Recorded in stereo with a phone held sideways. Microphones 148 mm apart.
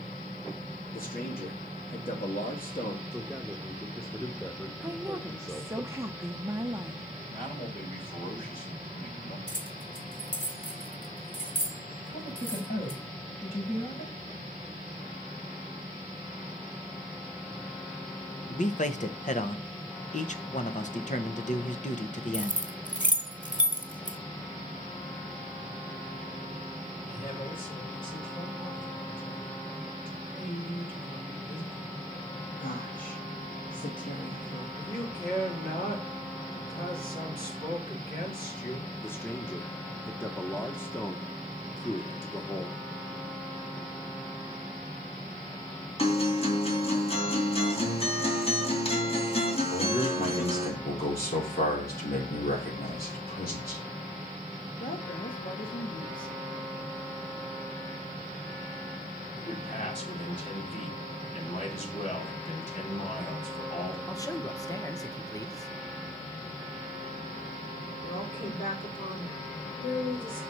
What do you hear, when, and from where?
0.9 s a man speaking: 75° left (ahead or behind), 2.5 m
3.1 s a man speaking: 5° left (ahead or behind), 1.1 m
4.8 s a woman speaking: 15° right (ahead or behind), 0.7 m
7.3 s a man speaking: 80° left, 4 m
9.5 s keys jangling: 60° left (ahead or behind), 2 m
12.1 s a woman speaking: 90° left, 5 m
18.5 s a man speaking: 55° left (ahead or behind), 0.9 m
22.3 s keys jangling: 60° right (ahead or behind), 1.2 m
27.1 s a man speaking: 65° left (ahead or behind), 4.5 m
32.6 s a woman speaking: 70° left (ahead or behind), 1.7 m
34.8 s a man speaking: 75° left (ahead or behind), 3 m
39.0 s a man speaking: 15° left (ahead or behind), 0.9 m
46.0 s a guitar: 45° left (ahead or behind), 2.5 m
49.7 s a man speaking: 85° left, 3.5 m
54.8 s a woman speaking: 70° left (ahead or behind), 1.3 m
59.4 s a man speaking: 55° left (ahead or behind), 4 m
64.1 s a man speaking: 25° left (ahead or behind), 1.0 m
68.0 s a woman speaking: 70° left (ahead or behind), 3.5 m